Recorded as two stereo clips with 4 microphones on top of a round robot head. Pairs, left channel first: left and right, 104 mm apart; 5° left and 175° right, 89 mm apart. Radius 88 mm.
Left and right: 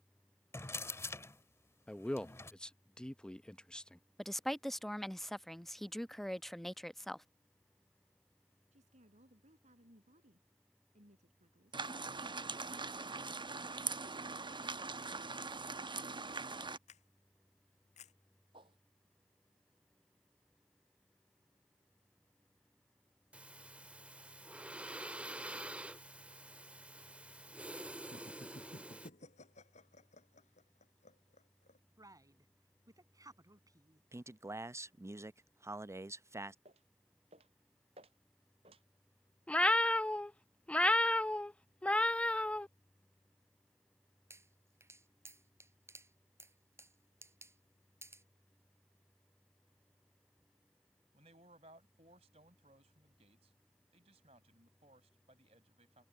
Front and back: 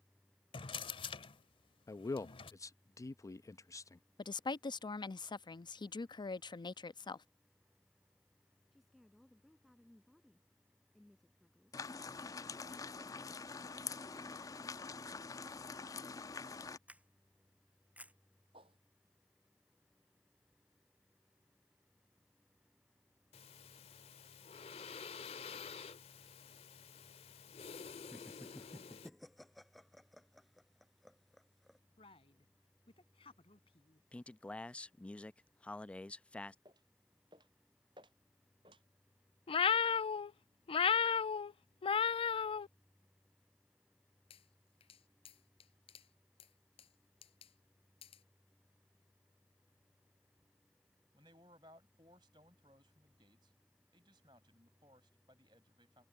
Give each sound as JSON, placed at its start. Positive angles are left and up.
{"t": 0.5, "sound": "a drawer", "azimuth_deg": 25}
{"t": 1.9, "sound": "a man speaking", "azimuth_deg": 15}
{"t": 4.2, "sound": "a woman speaking", "azimuth_deg": 5}
{"t": 8.7, "sound": "a woman speaking", "azimuth_deg": -85}
{"t": 11.7, "sound": "frying", "azimuth_deg": -50}
{"t": 16.9, "sound": "a camera shutter", "azimuth_deg": 110}
{"t": 18.5, "sound": "a whoosh", "azimuth_deg": -140}
{"t": 23.3, "sound": "breathing", "azimuth_deg": -10}
{"t": 28.1, "sound": "laughter", "azimuth_deg": 95}
{"t": 32.0, "sound": "a man speaking", "azimuth_deg": -30}
{"t": 34.1, "sound": "a man speaking", "azimuth_deg": -60}
{"t": 36.6, "sound": "footsteps", "azimuth_deg": -125}
{"t": 39.5, "sound": "a cat meowing", "azimuth_deg": 10}
{"t": 44.3, "sound": "a pop", "azimuth_deg": -25}
{"t": 51.1, "sound": "a man speaking", "azimuth_deg": -125}